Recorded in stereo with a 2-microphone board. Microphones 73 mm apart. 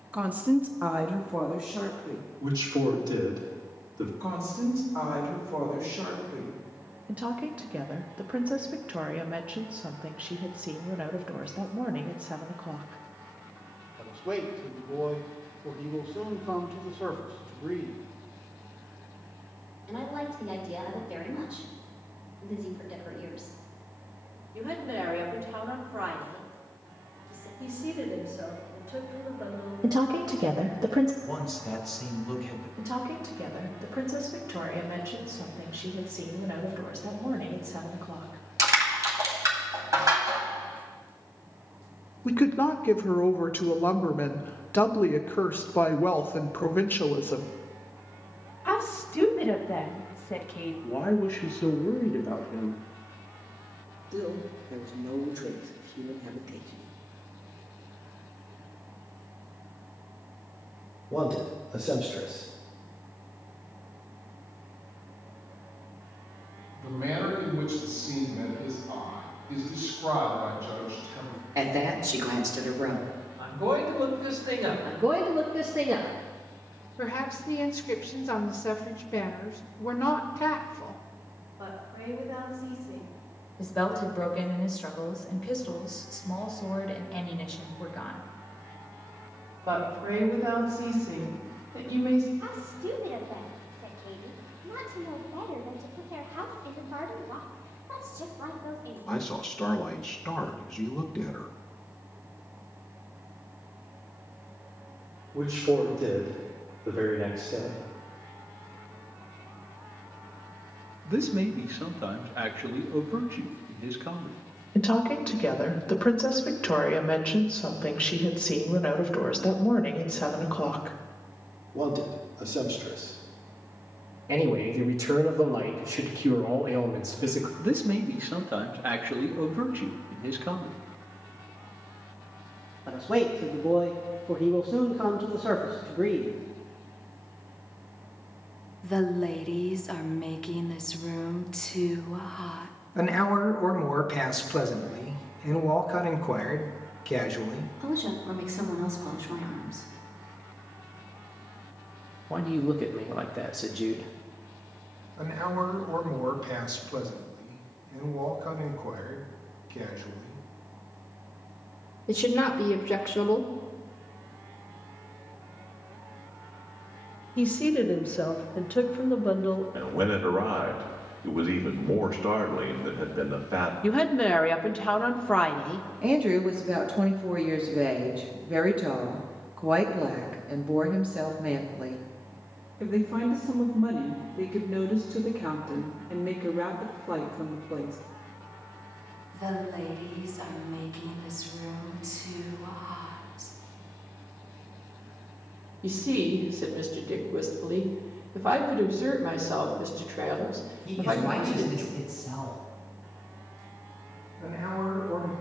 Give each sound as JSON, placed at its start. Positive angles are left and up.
{"t": 0.1, "sound": "a woman speaking", "side_deg": -15, "distance_m": 0.7}
{"t": 2.4, "sound": "a man speaking", "side_deg": -70, "distance_m": 1.9}
{"t": 4.2, "sound": "a woman speaking", "side_deg": -45, "distance_m": 2.0}
{"t": 7.1, "sound": "a woman speaking", "side_deg": -20, "distance_m": 0.6}
{"t": 14.0, "sound": "a man speaking", "side_deg": -15, "distance_m": 2.5}
{"t": 19.9, "sound": "a woman speaking", "side_deg": -20, "distance_m": 3.5}
{"t": 24.5, "sound": "a woman speaking", "side_deg": -35, "distance_m": 2.5}
{"t": 27.6, "sound": "a woman speaking", "side_deg": -35, "distance_m": 4.5}
{"t": 29.8, "sound": "a woman speaking", "side_deg": -55, "distance_m": 0.7}
{"t": 31.2, "sound": "a man speaking", "side_deg": 5, "distance_m": 1.9}
{"t": 32.8, "sound": "a woman speaking", "side_deg": -40, "distance_m": 1.5}
{"t": 38.6, "sound": "crushing", "side_deg": -50, "distance_m": 1.8}
{"t": 42.2, "sound": "a woman speaking", "side_deg": 30, "distance_m": 0.5}
{"t": 48.6, "sound": "a woman speaking", "side_deg": 30, "distance_m": 0.8}
{"t": 50.8, "sound": "a woman speaking", "side_deg": 25, "distance_m": 1.0}
{"t": 54.1, "sound": "a man speaking", "side_deg": -60, "distance_m": 1.9}
{"t": 61.1, "sound": "a man speaking", "side_deg": -15, "distance_m": 3.0}
{"t": 66.8, "sound": "a man speaking", "side_deg": -50, "distance_m": 3.5}
{"t": 71.5, "sound": "a man speaking", "side_deg": -55, "distance_m": 1.9}
{"t": 73.4, "sound": "a woman speaking", "side_deg": -85, "distance_m": 4.5}
{"t": 74.8, "sound": "a woman speaking", "side_deg": -40, "distance_m": 1.2}
{"t": 77.0, "sound": "a woman speaking", "side_deg": 35, "distance_m": 0.6}
{"t": 81.6, "sound": "a woman speaking", "side_deg": -55, "distance_m": 3.5}
{"t": 83.6, "sound": "a woman speaking", "side_deg": 10, "distance_m": 1.2}
{"t": 89.7, "sound": "a woman speaking", "side_deg": -60, "distance_m": 3.0}
{"t": 92.4, "sound": "a woman speaking", "side_deg": -45, "distance_m": 2.5}
{"t": 99.1, "sound": "a man speaking", "side_deg": 10, "distance_m": 0.9}
{"t": 105.3, "sound": "a man speaking", "side_deg": -70, "distance_m": 3.0}
{"t": 111.0, "sound": "a man speaking", "side_deg": -35, "distance_m": 0.8}
{"t": 114.8, "sound": "a woman speaking", "side_deg": 15, "distance_m": 1.1}
{"t": 121.7, "sound": "a man speaking", "side_deg": -55, "distance_m": 2.0}
{"t": 124.3, "sound": "a man speaking", "side_deg": -50, "distance_m": 1.3}
{"t": 127.6, "sound": "a man speaking", "side_deg": -30, "distance_m": 0.8}
{"t": 132.9, "sound": "a man speaking", "side_deg": -10, "distance_m": 0.9}
{"t": 138.8, "sound": "a woman speaking", "side_deg": 5, "distance_m": 0.5}
{"t": 142.9, "sound": "a man speaking", "side_deg": 5, "distance_m": 0.8}
{"t": 147.8, "sound": "a woman speaking", "side_deg": -45, "distance_m": 2.0}
{"t": 152.3, "sound": "a man speaking", "side_deg": -5, "distance_m": 0.5}
{"t": 155.2, "sound": "a man speaking", "side_deg": -70, "distance_m": 1.4}
{"t": 162.1, "sound": "a woman speaking", "side_deg": 35, "distance_m": 0.6}
{"t": 167.4, "sound": "a woman speaking", "side_deg": 20, "distance_m": 0.8}
{"t": 169.7, "sound": "a man speaking", "side_deg": -55, "distance_m": 1.3}
{"t": 173.8, "sound": "a woman speaking", "side_deg": 15, "distance_m": 0.5}
{"t": 176.0, "sound": "a woman speaking", "side_deg": -20, "distance_m": 0.7}
{"t": 182.8, "sound": "a woman speaking", "side_deg": -40, "distance_m": 1.3}
{"t": 189.3, "sound": "a woman speaking", "side_deg": -65, "distance_m": 3.5}
{"t": 195.8, "sound": "a woman speaking", "side_deg": -35, "distance_m": 1.6}
{"t": 200.8, "sound": "a man speaking", "side_deg": -5, "distance_m": 4.5}
{"t": 204.4, "sound": "a man speaking", "side_deg": -70, "distance_m": 3.5}